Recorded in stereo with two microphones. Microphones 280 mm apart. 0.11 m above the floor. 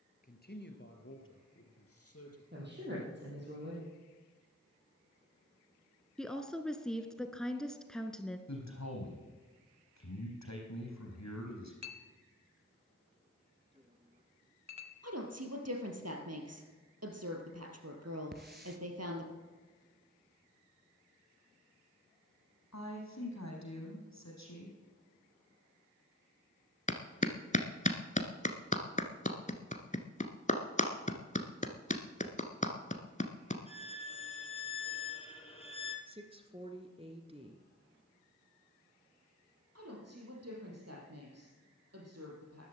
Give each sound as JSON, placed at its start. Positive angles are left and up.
{"t": 0.2, "sound": "a man speaking", "side_deg": 30, "distance_m": 2.0}
{"t": 2.5, "sound": "a man speaking", "side_deg": -40, "distance_m": 4.5}
{"t": 6.2, "sound": "a woman speaking", "side_deg": 0, "distance_m": 1.1}
{"t": 8.5, "sound": "a man speaking", "side_deg": 75, "distance_m": 4.0}
{"t": 11.8, "sound": "a clink", "side_deg": -20, "distance_m": 0.9}
{"t": 15.0, "sound": "a woman speaking", "side_deg": -60, "distance_m": 2.5}
{"t": 18.3, "sound": "a hiss", "side_deg": -35, "distance_m": 0.9}
{"t": 22.7, "sound": "a woman speaking", "side_deg": 75, "distance_m": 4.5}
{"t": 26.9, "sound": "a clap", "side_deg": 25, "distance_m": 1.0}
{"t": 33.7, "sound": "a violin", "side_deg": 20, "distance_m": 1.8}
{"t": 36.1, "sound": "a woman speaking", "side_deg": -20, "distance_m": 1.3}
{"t": 39.8, "sound": "a woman speaking", "side_deg": -60, "distance_m": 4.5}